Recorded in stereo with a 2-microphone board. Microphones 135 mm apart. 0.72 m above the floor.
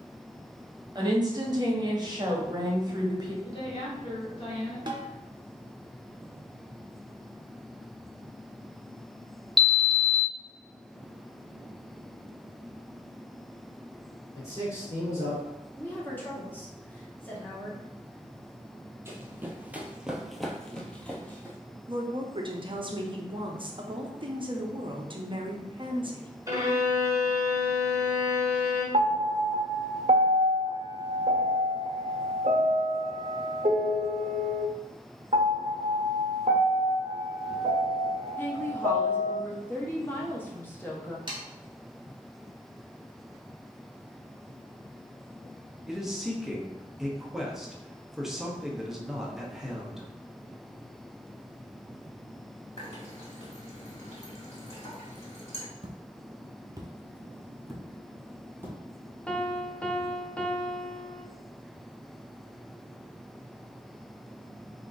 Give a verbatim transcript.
An instantaneous shout rang through the people. The day after, Diana. At six, Dean was up. We have our troubles, said Howard. Lord Warburton tells me he wants, of all things in the world, to marry Pansy. Hagley Hall is over thirty miles from Stoke. It is seeking a quest for something that is not at hand.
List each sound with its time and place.
0.9 s a woman speaking: 30° right (ahead or behind), 1.0 m
3.4 s a woman speaking: 40° left (ahead or behind), 2.0 m
4.9 s a snare drum: 35° right (ahead or behind), 0.7 m
9.6 s an alarm: 5° left (ahead or behind), 0.6 m
14.3 s a man speaking: 20° left (ahead or behind), 1.9 m
15.8 s a woman speaking: 15° left (ahead or behind), 1.3 m
19.1 s running footsteps: 20° right (ahead or behind), 0.9 m; by 21.6 s 15° left (ahead or behind), 1.0 m
21.9 s a woman speaking: 40° right (ahead or behind), 0.7 m
26.5 s a violin: 25° right (ahead or behind), 1.6 m
28.9 s a piano: 60° right (ahead or behind), 0.6 m
35.3 s a piano: 50° right (ahead or behind), 0.8 m
38.4 s a woman speaking: 15° left (ahead or behind), 0.9 m
41.3 s sawing: 35° right (ahead or behind), 0.9 m
45.9 s a man speaking: 5° right (ahead or behind), 0.9 m
52.8 s a running tap: 45° left (ahead or behind), 1.6 m
55.8 s footsteps: 45° right (ahead or behind), 1.0 m; by 58.8 s 20° left (ahead or behind), 1.4 m
59.3 s a piano: 10° left (ahead or behind), 0.5 m